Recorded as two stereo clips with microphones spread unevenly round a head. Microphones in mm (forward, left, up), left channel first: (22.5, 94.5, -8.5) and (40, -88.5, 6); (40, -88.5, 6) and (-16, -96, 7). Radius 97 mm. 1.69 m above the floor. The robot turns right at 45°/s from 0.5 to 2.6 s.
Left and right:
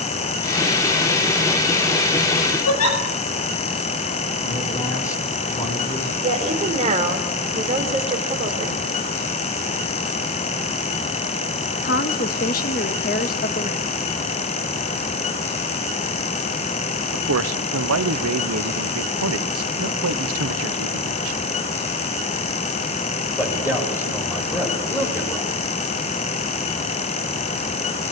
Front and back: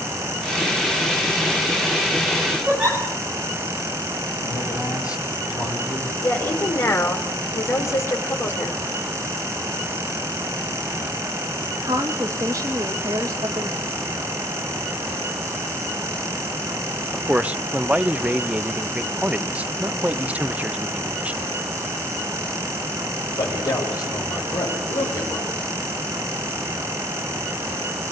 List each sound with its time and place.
2.7 s a giggle: 100° left, 6 m
4.4 s a man speaking: 20° left, 8.5 m
6.2 s a woman speaking: 30° right, 5.5 m
11.8 s a woman speaking: 145° left, 1.8 m
17.1 s a man speaking: 105° right, 1.1 m
23.4 s a man speaking: 15° left, 7 m